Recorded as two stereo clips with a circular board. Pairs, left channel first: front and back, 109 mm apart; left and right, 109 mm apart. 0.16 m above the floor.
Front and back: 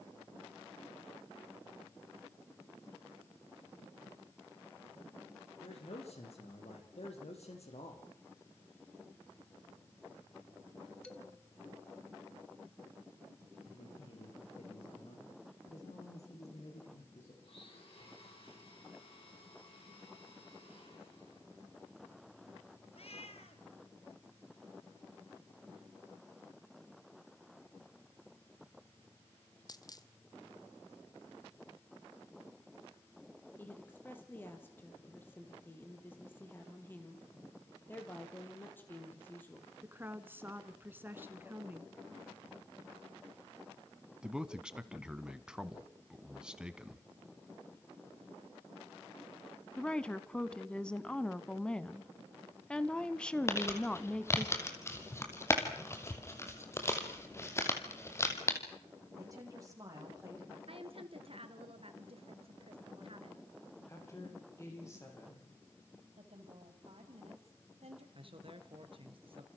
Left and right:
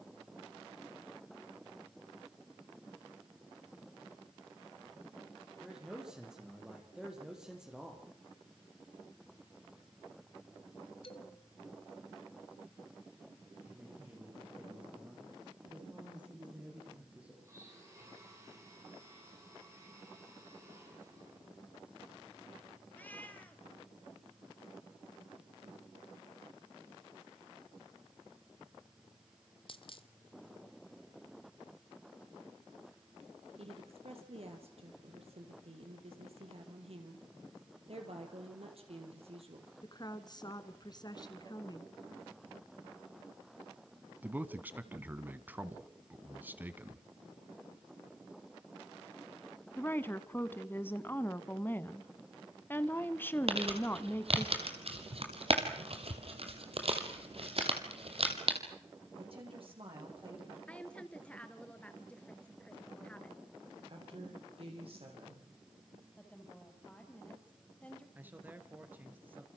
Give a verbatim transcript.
There's no sense in our life. There is no sense at all. Expressly asked her for her sympathy in the business he had on hand, thereby growing much gained as usual. The crowd saw the procession coming. They both expected her to make trouble, but were mistaken. The writer quoted is an honorable man, and I am sure he would not make this. A tender smile played. I am tempted to add a little about the difference in personal habits. Chapter eighty-seven. Let them go five minutes, then I shall therefore change the subject.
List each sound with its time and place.
5.6 s a man speaking: 5° right, 6 m
11.0 s a man speaking: 80° left, 1.7 m
13.7 s a man speaking: 15° right, 9 m
17.4 s a blender: 30° right, 7 m
22.9 s a cat meowing: 15° left, 2 m
29.7 s a dropped coin: 55° left, 1.1 m
33.6 s a woman speaking: 70° right, 5 m
39.8 s a woman speaking: 120° left, 1.8 m
44.2 s a man speaking: 115° right, 1.4 m
49.8 s a woman speaking: 65° left, 1.1 m
53.5 s crumpling: 65° right, 3.5 m
59.2 s a woman speaking: 120° right, 8 m
60.7 s a woman speaking: 170° left, 2.5 m
63.9 s a woman speaking: 60° right, 7.5 m
66.2 s a woman speaking: 170° left, 4.5 m
68.2 s a man speaking: 160° right, 3 m